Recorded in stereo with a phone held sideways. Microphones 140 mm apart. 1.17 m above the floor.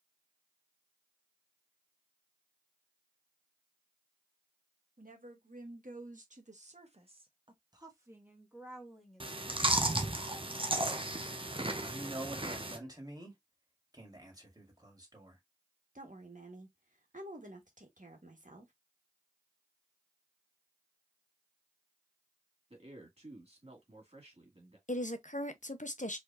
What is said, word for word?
Whenever Grim goes to the surface, a puffing and growling is... You know what they've done to me? Came the answer through the closed door. Don't worry, Mammy. I'm old enough to take care of myself. The air, too, smelt more freshly than death. It is a current superstition.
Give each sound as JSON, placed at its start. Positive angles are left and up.
{"t": 5.0, "sound": "a woman speaking", "side_deg": -85, "distance_m": 1.7}
{"t": 9.2, "sound": "chewing", "side_deg": -40, "distance_m": 0.8}
{"t": 11.8, "sound": "a man speaking", "side_deg": -30, "distance_m": 2.0}
{"t": 15.9, "sound": "a woman speaking", "side_deg": -65, "distance_m": 1.7}
{"t": 22.7, "sound": "a man speaking", "side_deg": -45, "distance_m": 2.5}
{"t": 24.9, "sound": "a woman speaking", "side_deg": 65, "distance_m": 0.7}